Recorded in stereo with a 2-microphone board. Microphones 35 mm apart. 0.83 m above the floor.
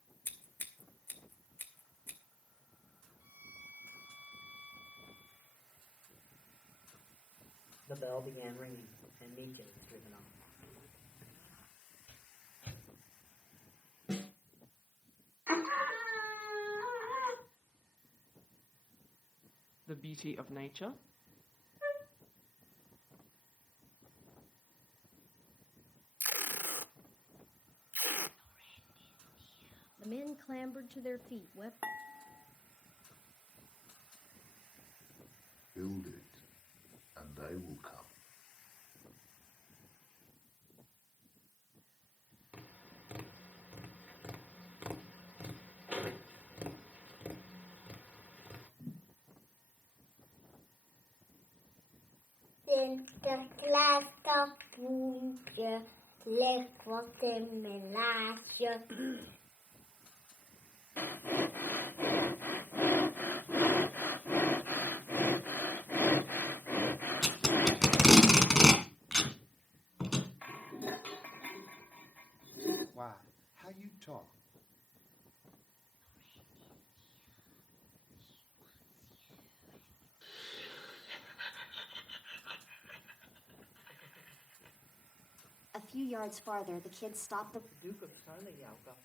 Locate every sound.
0.2 s scissors: 75° left (ahead or behind), 2.5 m
3.2 s a violin: 65° right (ahead or behind), 2 m
7.9 s a man speaking: 80° left, 3 m
9.8 s footsteps: 65° left (ahead or behind), 2 m; by 11.7 s 70° left (ahead or behind), 4 m
12.1 s a whoosh: 30° right (ahead or behind), 4 m
14.1 s a snare drum: 5° right (ahead or behind), 9 m
15.5 s a scream: 40° right (ahead or behind), 8.5 m
19.9 s a woman speaking: 25° right (ahead or behind), 1.0 m
21.8 s a flute: 70° right (ahead or behind), 3.5 m
26.2 s tape being pulled: 55° right (ahead or behind), 0.6 m
28.4 s whispering: 30° right (ahead or behind), 0.7 m
30.0 s a woman speaking: 10° left (ahead or behind), 0.8 m
31.8 s dishes clattering: 50° right (ahead or behind), 1.1 m
35.8 s a man speaking: 25° left (ahead or behind), 2.5 m
42.5 s tapping: 40° right (ahead or behind), 2.0 m
48.8 s a thud: 35° right (ahead or behind), 3.5 m
52.7 s singing: 85° right, 2 m
58.9 s a cough: 60° right (ahead or behind), 1.2 m
61.0 s breathing: 60° left (ahead or behind), 0.9 m
67.2 s tape being pulled: 5° left (ahead or behind), 3.5 m
70.4 s dishes clattering: 40° left (ahead or behind), 1.0 m
73.0 s a man speaking: 5° left (ahead or behind), 1.8 m
76.0 s whispering: 10° left (ahead or behind), 1.1 m
80.2 s laughter: 10° left (ahead or behind), 2.5 m
85.7 s a woman speaking: 5° right (ahead or behind), 2 m
87.7 s a woman speaking: 65° left (ahead or behind), 2.5 m